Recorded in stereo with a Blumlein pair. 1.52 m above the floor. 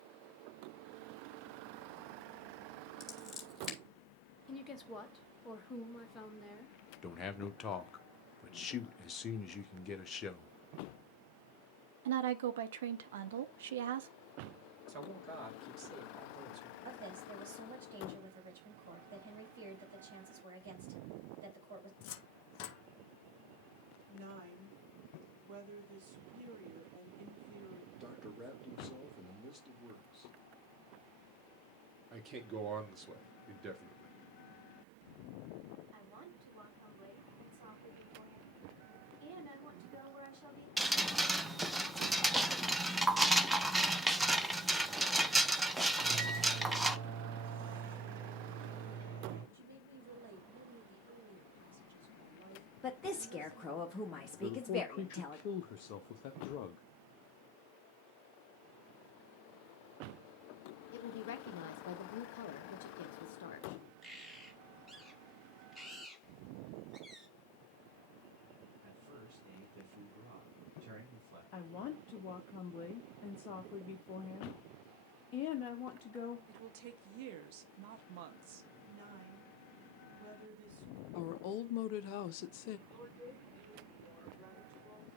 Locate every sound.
3.0 s scissors: 15° left, 2 m
4.5 s a woman speaking: 15° left, 1.4 m
7.0 s a man speaking: 25° left, 1.0 m
12.1 s a woman speaking: 60° right, 0.7 m
14.9 s a man speaking: 25° right, 2.5 m
16.8 s a woman speaking: 70° right, 3.5 m
22.0 s a cupboard door: 45° left, 0.6 m
24.1 s a woman speaking: 50° right, 4.5 m
27.9 s a man speaking: 5° right, 2 m
32.1 s a man speaking: 20° right, 1.2 m
35.9 s a woman speaking: 40° right, 5 m
40.8 s dripping: 5° right, 0.6 m
46.0 s a microwave: 65° right, 4.5 m
49.5 s a woman speaking: 70° right, 3.5 m
52.8 s a woman speaking: 20° left, 0.8 m
54.4 s a man speaking: 45° left, 0.6 m
60.9 s a woman speaking: 55° left, 0.5 m
64.0 s a bird: straight ahead, 1.1 m
68.8 s a man speaking: 50° right, 5.5 m
71.5 s a woman speaking: 35° left, 0.8 m
76.5 s a woman speaking: 50° right, 1.0 m
78.9 s a woman speaking: 60° right, 5.5 m
81.2 s a woman speaking: 45° left, 0.5 m
82.9 s a woman speaking: 60° right, 5.5 m